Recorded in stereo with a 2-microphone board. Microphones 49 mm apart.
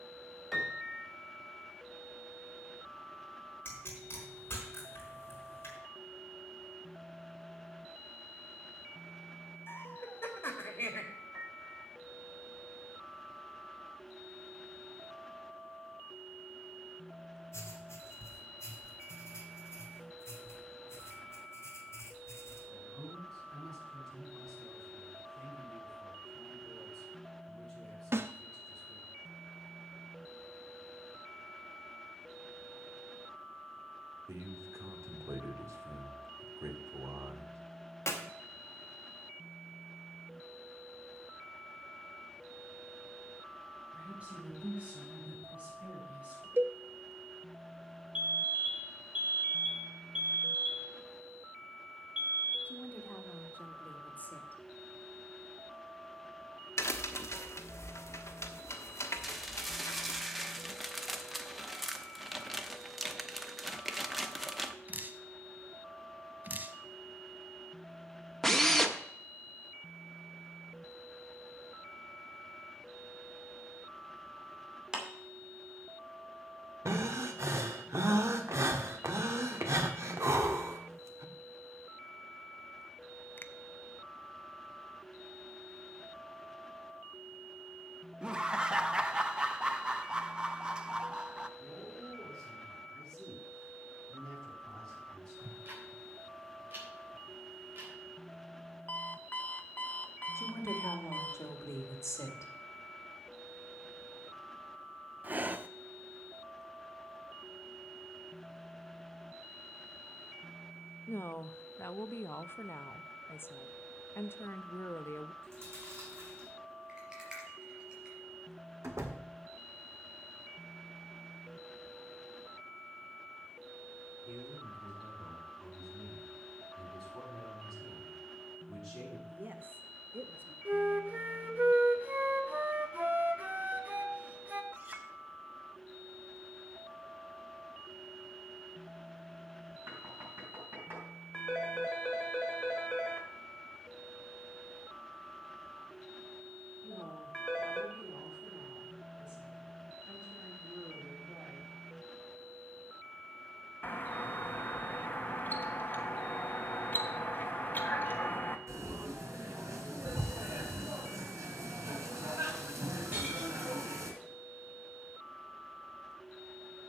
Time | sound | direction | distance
0.5 | a piano | 5° left (ahead or behind) | 3 m
3.6 | a pop | 50° left (ahead or behind) | 4.5 m
9.7 | laughter | 55° left (ahead or behind) | 1.6 m
11.3 | a piano | 45° right (ahead or behind) | 1.5 m
17.5 | writing | 60° left (ahead or behind) | 3.5 m
22.7 | a man speaking | 5° left (ahead or behind) | 5.5 m
28.1 | a snare drum | 55° right (ahead or behind) | 0.8 m
34.3 | a man speaking | 75° right (ahead or behind) | 1.9 m
38.1 | a clap | 70° left (ahead or behind) | 2.0 m
43.9 | a woman speaking | 25° right (ahead or behind) | 5 m
46.6 | a cowbell | 45° right (ahead or behind) | 0.6 m
48.1 | a fire alarm | 20° right (ahead or behind) | 2 m
52.6 | a woman speaking | 35° left (ahead or behind) | 1.5 m
56.8 | a crack | 75° left (ahead or behind) | 1.2 m
59.2 | dishes clattering | centre (ahead or behind) | 0.9 m
64.9 | dripping | 40° right (ahead or behind) | 0.8 m
68.4 | a drill | 5° left (ahead or behind) | 1.0 m
74.9 | a clap | 15° right (ahead or behind) | 2.5 m
76.8 | breathing | 70° right (ahead or behind) | 1.2 m
83.4 | a finger snap | 40° left (ahead or behind) | 0.5 m
88.2 | laughter | 15° right (ahead or behind) | 0.7 m
91.6 | a man speaking | 10° left (ahead or behind) | 6 m
95.4 | ticking | 45° right (ahead or behind) | 4 m
98.9 | an alarm clock | 35° left (ahead or behind) | 0.7 m
100.3 | a woman speaking | 70° left (ahead or behind) | 2.5 m
105.2 | breathing | 35° right (ahead or behind) | 0.6 m
111.1 | a woman speaking | 55° left (ahead or behind) | 0.5 m
115.4 | chewing | 60° right (ahead or behind) | 6 m
116.9 | a rattle | 15° right (ahead or behind) | 4 m
118.8 | a door slam | 75° right (ahead or behind) | 1.9 m
124.2 | a man speaking | centre (ahead or behind) | 7 m
129.3 | a woman speaking | 40° right (ahead or behind) | 1.1 m
130.7 | a flute | 30° right (ahead or behind) | 1.1 m
134.7 | a clink | 35° right (ahead or behind) | 2.5 m
139.9 | knocking | 45° right (ahead or behind) | 6 m
141.3 | a phone ringing | 10° left (ahead or behind) | 1.9 m
146.8 | a woman speaking | 20° right (ahead or behind) | 4 m
153.8 | a doorbell | 40° left (ahead or behind) | 1.1 m
158.7 | frying | 85° right | 3.5 m
163.1 | breaking glass | 35° right (ahead or behind) | 5.5 m